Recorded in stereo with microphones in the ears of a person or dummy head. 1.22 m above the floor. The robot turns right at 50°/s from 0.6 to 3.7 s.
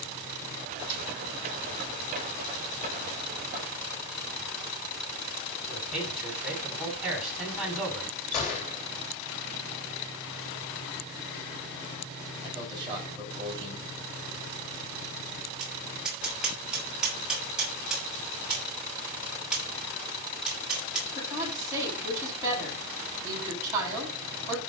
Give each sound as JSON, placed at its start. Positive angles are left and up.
{"t": 0.9, "sound": "a snare drum", "side_deg": -55, "distance_m": 1.1}
{"t": 5.7, "sound": "a man speaking", "side_deg": -5, "distance_m": 7.5}
{"t": 8.3, "sound": "a gunshot", "side_deg": 40, "distance_m": 2.5}
{"t": 12.4, "sound": "a man speaking", "side_deg": -15, "distance_m": 8.0}
{"t": 15.6, "sound": "tapping", "side_deg": -5, "distance_m": 6.5}
{"t": 21.1, "sound": "a woman speaking", "side_deg": -15, "distance_m": 9.0}